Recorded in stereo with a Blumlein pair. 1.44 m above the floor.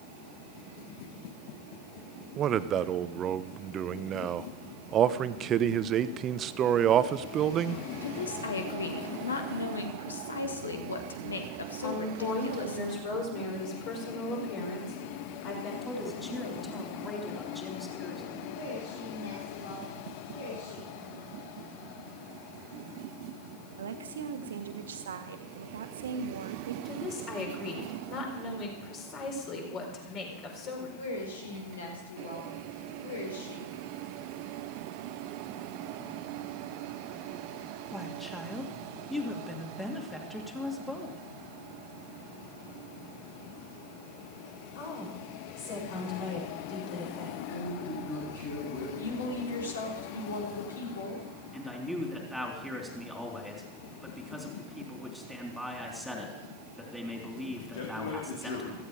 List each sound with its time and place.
2.4 s a man speaking: 30° right, 0.8 m
8.0 s a woman speaking: 70° left, 1.9 m
11.8 s a woman speaking: 45° left, 5.5 m
15.8 s a woman speaking: 5° left, 4 m
18.5 s a woman speaking: 70° left, 4.5 m
23.8 s a woman speaking: 65° right, 1.7 m
26.9 s a woman speaking: 35° left, 4.5 m
31.0 s a woman speaking: 70° left, 4 m
37.9 s a woman speaking: 10° left, 2.5 m
44.8 s a woman speaking: 50° left, 7 m
47.5 s a woman speaking: 65° left, 8.5 m
49.0 s a woman speaking: 65° left, 3.5 m
51.5 s a man speaking: straight ahead, 3.5 m
57.7 s a man speaking: 60° left, 2.5 m